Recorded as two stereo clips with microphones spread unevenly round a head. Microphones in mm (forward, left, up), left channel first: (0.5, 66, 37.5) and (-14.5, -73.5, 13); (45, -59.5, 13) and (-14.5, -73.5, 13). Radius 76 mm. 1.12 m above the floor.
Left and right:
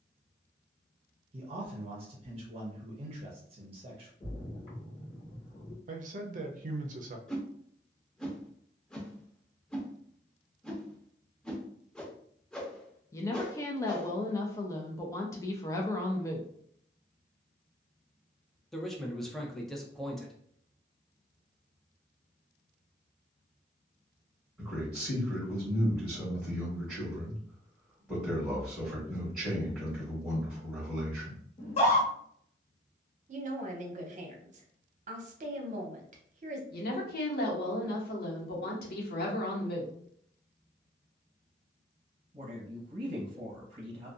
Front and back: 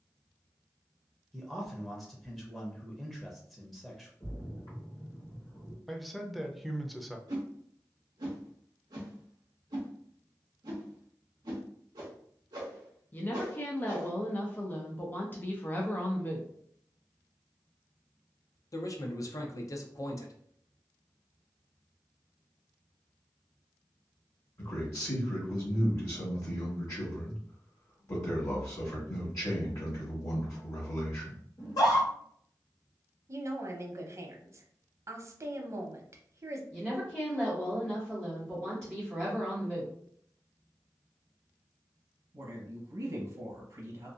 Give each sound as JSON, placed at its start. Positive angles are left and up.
{"t": 1.3, "sound": "a man speaking", "azimuth_deg": -70, "distance_m": 0.7}
{"t": 4.2, "sound": "a splash", "azimuth_deg": 40, "distance_m": 1.4}
{"t": 5.9, "sound": "a man speaking", "azimuth_deg": -75, "distance_m": 0.6}
{"t": 7.3, "sound": "a whoosh", "azimuth_deg": 165, "distance_m": 0.5}
{"t": 13.1, "sound": "a woman speaking", "azimuth_deg": 15, "distance_m": 0.5}
{"t": 18.7, "sound": "a man speaking", "azimuth_deg": -10, "distance_m": 0.6}
{"t": 24.6, "sound": "a man speaking", "azimuth_deg": -10, "distance_m": 1.4}
{"t": 31.6, "sound": "a scream", "azimuth_deg": 35, "distance_m": 1.3}
{"t": 33.3, "sound": "a woman speaking", "azimuth_deg": -125, "distance_m": 0.7}
{"t": 36.7, "sound": "a woman speaking", "azimuth_deg": 95, "distance_m": 1.0}
{"t": 42.3, "sound": "a woman speaking", "azimuth_deg": -145, "distance_m": 0.9}